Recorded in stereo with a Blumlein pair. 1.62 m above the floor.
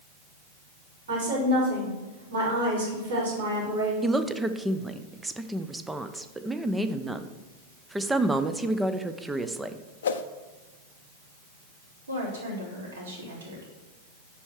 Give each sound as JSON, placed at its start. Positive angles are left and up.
{"t": 1.1, "sound": "a woman speaking", "azimuth_deg": -60, "distance_m": 4.5}
{"t": 4.0, "sound": "a woman speaking", "azimuth_deg": -10, "distance_m": 0.7}
{"t": 10.0, "sound": "a whoosh", "azimuth_deg": 65, "distance_m": 0.6}
{"t": 12.1, "sound": "a woman speaking", "azimuth_deg": -70, "distance_m": 3.5}